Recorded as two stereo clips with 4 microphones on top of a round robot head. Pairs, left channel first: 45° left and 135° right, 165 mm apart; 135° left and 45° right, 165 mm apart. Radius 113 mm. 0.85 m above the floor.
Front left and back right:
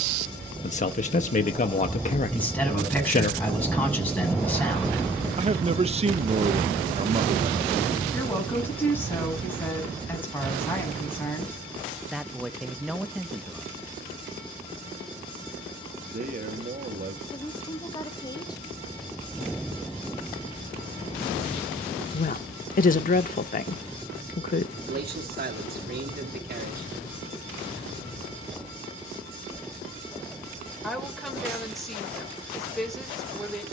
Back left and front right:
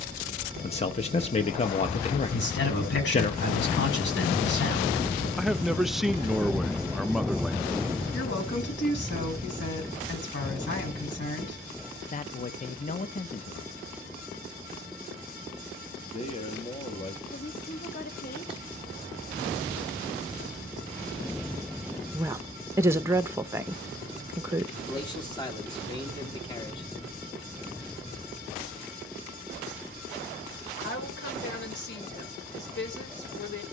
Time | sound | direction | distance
0.6 | a man speaking | 85° left | 0.8 m
2.3 | a man speaking | 125° left | 7.5 m
5.4 | a man speaking | 130° right | 0.8 m
8.1 | a woman speaking | 125° left | 6.5 m
12.1 | a man speaking | 140° left | 0.9 m
16.0 | a man speaking | 175° right | 1.4 m
17.3 | a woman speaking | 110° left | 2 m
22.1 | a woman speaking | 25° left | 0.7 m
24.8 | a man speaking | 160° right | 2.5 m
30.8 | a woman speaking | 135° left | 4 m